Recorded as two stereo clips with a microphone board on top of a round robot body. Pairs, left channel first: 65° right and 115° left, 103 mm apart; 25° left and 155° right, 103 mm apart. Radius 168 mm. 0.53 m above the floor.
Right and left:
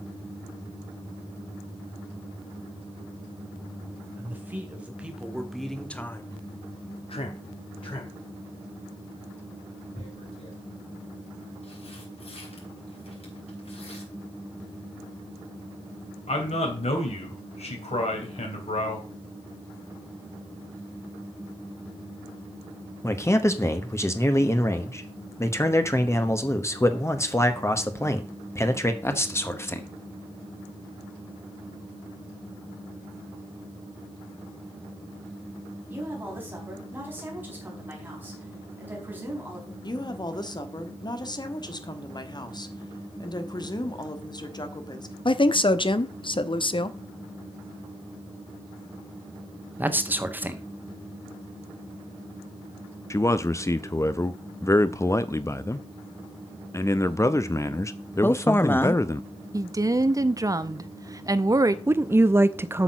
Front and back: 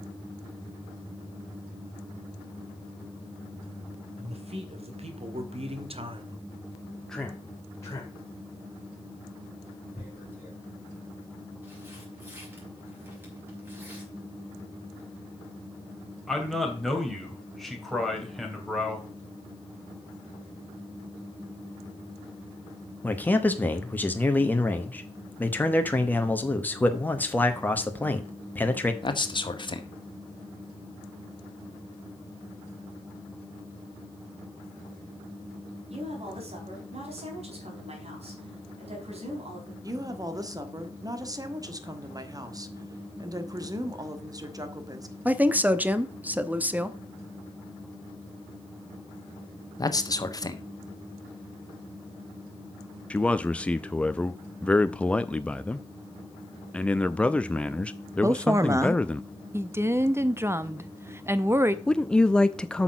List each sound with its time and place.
4.2 s a man speaking: 175° right, 3.5 m; by 8.2 s 35° right, 2.5 m
9.9 s tearing paper: 90° right, 4.5 m
16.3 s a man speaking: 65° right, 3 m
23.0 s a man speaking: 35° right, 1.4 m
29.0 s a man speaking: 5° right, 1.7 m
35.9 s a woman speaking: 175° right, 4.5 m
39.8 s a woman speaking: 110° right, 1.6 m
45.2 s a woman speaking: 85° right, 1.1 m
49.8 s a man speaking: 50° left, 1.5 m
53.1 s a man speaking: 45° right, 0.6 m
58.2 s a woman speaking: 120° right, 0.9 m
59.5 s a woman speaking: 150° left, 0.8 m
61.9 s a woman speaking: 95° left, 0.7 m